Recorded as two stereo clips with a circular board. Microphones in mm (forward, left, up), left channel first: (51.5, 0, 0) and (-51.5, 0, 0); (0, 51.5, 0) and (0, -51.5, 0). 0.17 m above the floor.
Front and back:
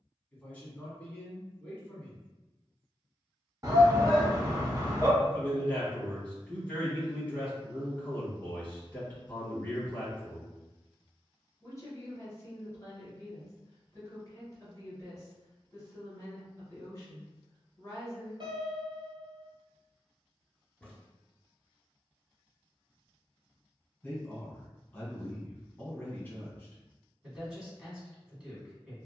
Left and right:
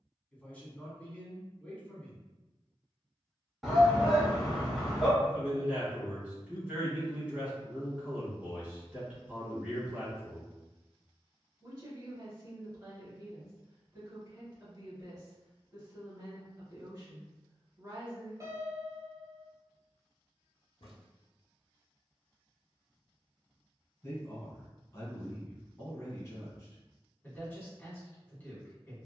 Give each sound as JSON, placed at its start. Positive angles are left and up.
{"t": 0.3, "sound": "a man speaking", "azimuth_deg": 40, "distance_m": 1.1}
{"t": 3.6, "sound": "a shout", "azimuth_deg": 180, "distance_m": 1.3}
{"t": 5.2, "sound": "a man speaking", "azimuth_deg": -50, "distance_m": 1.6}
{"t": 11.6, "sound": "a woman speaking", "azimuth_deg": -45, "distance_m": 1.6}
{"t": 18.4, "sound": "a piano", "azimuth_deg": -145, "distance_m": 1.1}
{"t": 20.8, "sound": "a crack", "azimuth_deg": 75, "distance_m": 0.7}
{"t": 24.0, "sound": "a man speaking", "azimuth_deg": 60, "distance_m": 1.5}
{"t": 27.2, "sound": "a man speaking", "azimuth_deg": 105, "distance_m": 1.5}